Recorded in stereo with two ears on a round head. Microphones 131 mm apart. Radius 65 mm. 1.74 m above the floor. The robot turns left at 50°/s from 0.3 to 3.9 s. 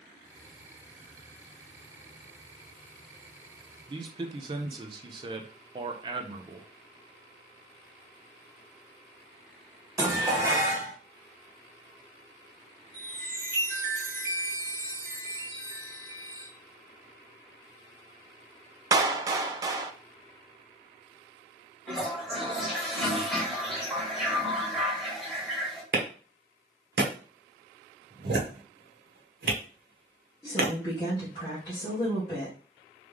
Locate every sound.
3.9 s a man speaking: 30° right (ahead or behind), 0.7 m; by 6.7 s 35° right (ahead or behind), 0.7 m
10.0 s dishes clattering: 20° right (ahead or behind), 1.0 m
12.9 s a chime: 30° right (ahead or behind), 1.8 m
18.9 s a clap: 25° right (ahead or behind), 0.5 m
21.9 s a toilet flushing: centre (ahead or behind), 1.6 m
25.9 s a clap: 75° right (ahead or behind), 1.3 m
30.4 s a woman speaking: 20° left (ahead or behind), 1.7 m